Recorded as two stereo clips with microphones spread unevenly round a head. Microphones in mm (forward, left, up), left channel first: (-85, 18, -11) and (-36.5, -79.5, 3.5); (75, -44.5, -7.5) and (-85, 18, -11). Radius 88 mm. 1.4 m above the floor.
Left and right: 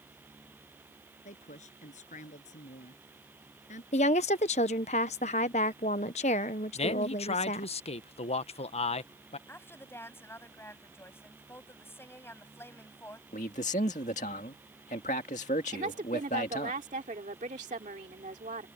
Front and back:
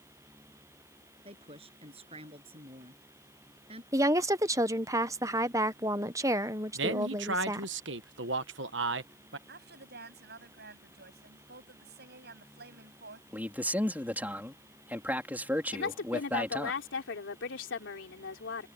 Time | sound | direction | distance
1.2 | a woman speaking | 100° left | ?
3.9 | a woman speaking | 85° left | ?
6.8 | a man speaking | 135° left | ?
9.5 | a woman speaking | 175° right | ?
13.3 | a man speaking | 80° left | ?
15.7 | a woman speaking | 30° right | ?